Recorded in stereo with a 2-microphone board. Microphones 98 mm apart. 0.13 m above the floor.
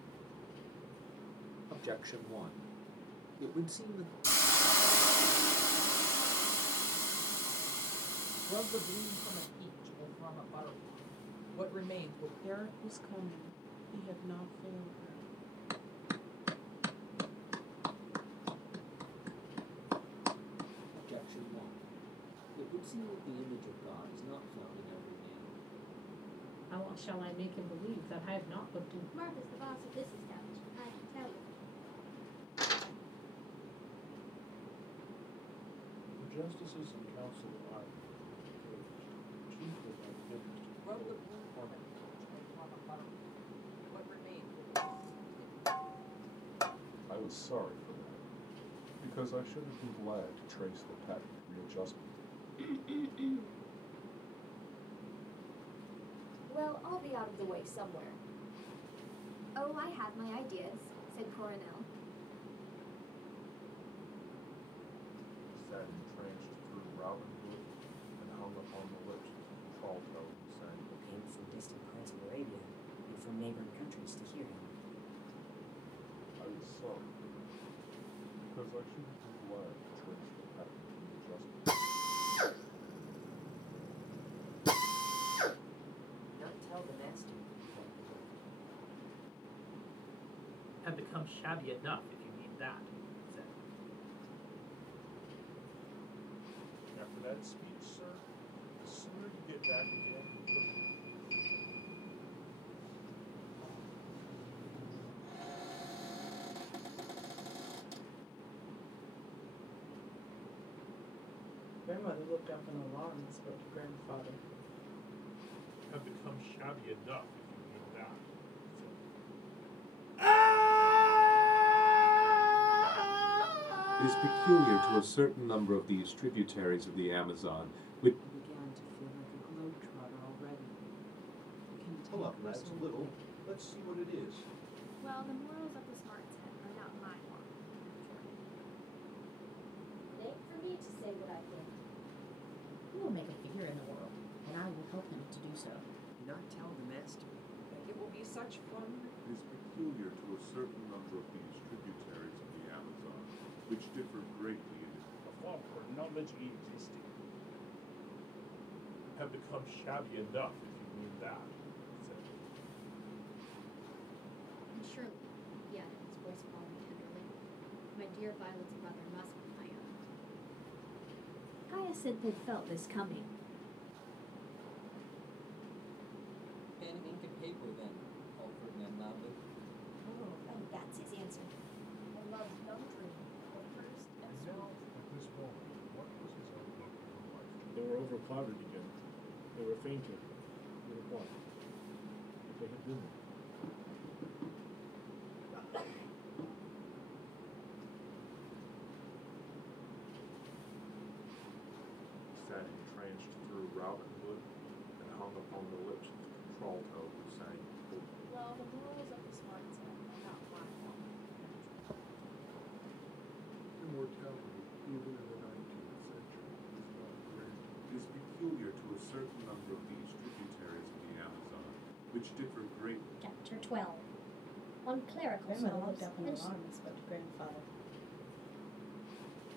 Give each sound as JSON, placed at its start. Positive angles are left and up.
{"t": 1.7, "sound": "a man speaking", "side_deg": -45, "distance_m": 1.5}
{"t": 4.2, "sound": "a hiss", "side_deg": 25, "distance_m": 1.8}
{"t": 8.5, "sound": "a woman speaking", "side_deg": 35, "distance_m": 2.5}
{"t": 12.4, "sound": "a woman speaking", "side_deg": 0, "distance_m": 1.3}
{"t": 15.7, "sound": "a clap", "side_deg": -30, "distance_m": 0.9}
{"t": 20.9, "sound": "a man speaking", "side_deg": -55, "distance_m": 2.0}
{"t": 26.7, "sound": "a woman speaking", "side_deg": 5, "distance_m": 2.0}
{"t": 29.1, "sound": "a woman speaking", "side_deg": 15, "distance_m": 1.5}
{"t": 32.6, "sound": "crumpling", "side_deg": 40, "distance_m": 1.3}
{"t": 36.2, "sound": "a man speaking", "side_deg": 25, "distance_m": 3.5}
{"t": 40.8, "sound": "a woman speaking", "side_deg": 35, "distance_m": 5.0}
{"t": 44.8, "sound": "tapping", "side_deg": 35, "distance_m": 0.6}
{"t": 47.1, "sound": "a man speaking", "side_deg": 30, "distance_m": 3.0}
{"t": 52.6, "sound": "throat clearing", "side_deg": -5, "distance_m": 1.1}
{"t": 56.5, "sound": "a woman speaking", "side_deg": 20, "distance_m": 3.5}
{"t": 59.5, "sound": "a woman speaking", "side_deg": -25, "distance_m": 1.7}
{"t": 65.5, "sound": "a man speaking", "side_deg": 35, "distance_m": 4.0}
{"t": 70.9, "sound": "a man speaking", "side_deg": 25, "distance_m": 3.0}
{"t": 76.4, "sound": "a man speaking", "side_deg": 45, "distance_m": 5.0}
{"t": 81.7, "sound": "a drill", "side_deg": 50, "distance_m": 3.5}
{"t": 86.3, "sound": "a man speaking", "side_deg": 20, "distance_m": 5.5}
{"t": 90.8, "sound": "a man speaking", "side_deg": -15, "distance_m": 1.6}
{"t": 97.0, "sound": "a man speaking", "side_deg": 30, "distance_m": 3.5}
{"t": 99.6, "sound": "a sliding door", "side_deg": 45, "distance_m": 2.5}
{"t": 105.2, "sound": "a cupboard door", "side_deg": 30, "distance_m": 5.5}
{"t": 111.9, "sound": "a woman speaking", "side_deg": 10, "distance_m": 3.5}
{"t": 115.9, "sound": "a man speaking", "side_deg": -5, "distance_m": 3.0}
{"t": 120.2, "sound": "a scream", "side_deg": -20, "distance_m": 2.5}
{"t": 124.0, "sound": "a man speaking", "side_deg": 45, "distance_m": 3.0}
{"t": 128.2, "sound": "a woman speaking", "side_deg": 0, "distance_m": 1.0}
{"t": 132.1, "sound": "a man speaking", "side_deg": 5, "distance_m": 3.0}
{"t": 135.0, "sound": "a woman speaking", "side_deg": 15, "distance_m": 1.2}
{"t": 140.1, "sound": "a woman speaking", "side_deg": 25, "distance_m": 2.5}
{"t": 142.9, "sound": "a woman speaking", "side_deg": 45, "distance_m": 2.0}
{"t": 146.2, "sound": "a man speaking", "side_deg": 0, "distance_m": 1.3}
{"t": 147.9, "sound": "a woman speaking", "side_deg": 0, "distance_m": 3.0}
{"t": 149.2, "sound": "a man speaking", "side_deg": -25, "distance_m": 1.1}
{"t": 155.2, "sound": "a man speaking", "side_deg": 30, "distance_m": 4.5}
{"t": 159.2, "sound": "a man speaking", "side_deg": 30, "distance_m": 3.5}
{"t": 164.7, "sound": "a woman speaking", "side_deg": 10, "distance_m": 2.5}
{"t": 171.7, "sound": "a woman speaking", "side_deg": -25, "distance_m": 1.9}
{"t": 176.8, "sound": "a man speaking", "side_deg": 10, "distance_m": 3.5}
{"t": 180.0, "sound": "a woman speaking", "side_deg": 5, "distance_m": 4.0}
{"t": 182.2, "sound": "a woman speaking", "side_deg": 40, "distance_m": 3.0}
{"t": 184.3, "sound": "a man speaking", "side_deg": 20, "distance_m": 5.5}
{"t": 187.8, "sound": "a man speaking", "side_deg": -25, "distance_m": 1.5}
{"t": 193.6, "sound": "tapping", "side_deg": 10, "distance_m": 1.7}
{"t": 195.5, "sound": "a sneeze", "side_deg": 25, "distance_m": 5.5}
{"t": 202.3, "sound": "a man speaking", "side_deg": 15, "distance_m": 1.9}
{"t": 208.3, "sound": "a woman speaking", "side_deg": 25, "distance_m": 4.5}
{"t": 211.8, "sound": "footsteps", "side_deg": -35, "distance_m": 0.9}
{"t": 213.8, "sound": "a man speaking", "side_deg": -20, "distance_m": 1.3}
{"t": 217.9, "sound": "a man speaking", "side_deg": -25, "distance_m": 1.9}
{"t": 223.2, "sound": "a woman speaking", "side_deg": -5, "distance_m": 3.0}
{"t": 225.5, "sound": "a woman speaking", "side_deg": 35, "distance_m": 3.0}